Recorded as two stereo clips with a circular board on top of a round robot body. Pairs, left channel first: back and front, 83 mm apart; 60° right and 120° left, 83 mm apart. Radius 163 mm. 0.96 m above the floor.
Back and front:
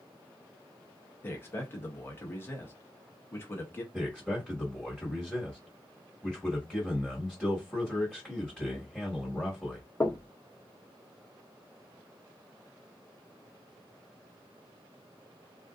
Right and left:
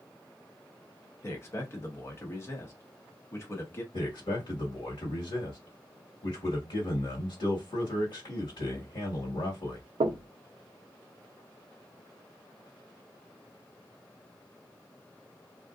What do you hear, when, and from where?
1.2 s a man speaking: 120° right, 1.3 m
3.9 s a man speaking: 90° right, 1.8 m
10.0 s knocking: 115° left, 0.6 m